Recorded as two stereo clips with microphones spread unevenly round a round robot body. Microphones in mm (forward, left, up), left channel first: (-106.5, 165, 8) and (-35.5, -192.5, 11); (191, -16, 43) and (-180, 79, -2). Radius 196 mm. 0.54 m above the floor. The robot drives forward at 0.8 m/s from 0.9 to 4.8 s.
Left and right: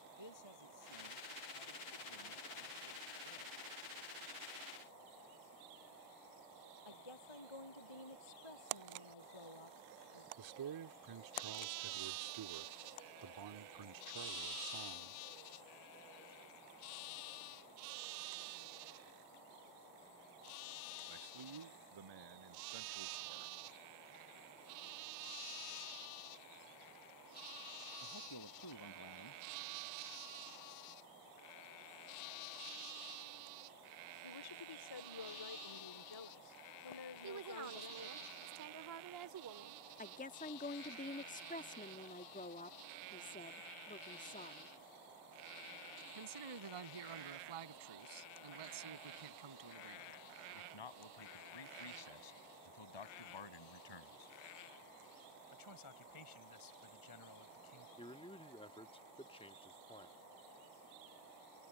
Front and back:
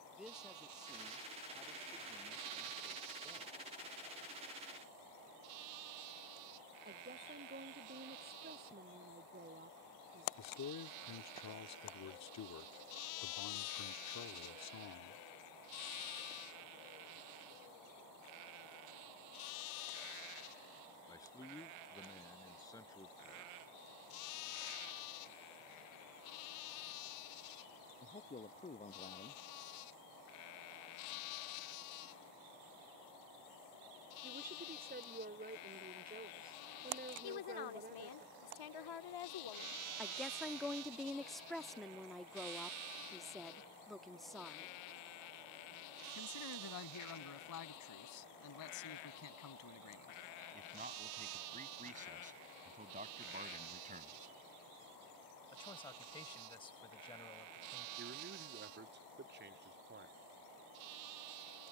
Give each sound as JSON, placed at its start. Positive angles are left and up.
{"t": 0.2, "sound": "a man speaking", "azimuth_deg": 75}
{"t": 6.8, "sound": "a woman speaking", "azimuth_deg": 100}
{"t": 10.4, "sound": "a man speaking", "azimuth_deg": -60}
{"t": 21.1, "sound": "a man speaking", "azimuth_deg": -95}
{"t": 28.0, "sound": "a man speaking", "azimuth_deg": 55}
{"t": 34.2, "sound": "a woman speaking", "azimuth_deg": 105}
{"t": 37.2, "sound": "a woman speaking", "azimuth_deg": -40}
{"t": 40.0, "sound": "a woman speaking", "azimuth_deg": 90}
{"t": 46.1, "sound": "a man speaking", "azimuth_deg": -60}
{"t": 50.5, "sound": "a man speaking", "azimuth_deg": 95}
{"t": 55.5, "sound": "a man speaking", "azimuth_deg": 65}
{"t": 58.0, "sound": "a man speaking", "azimuth_deg": 165}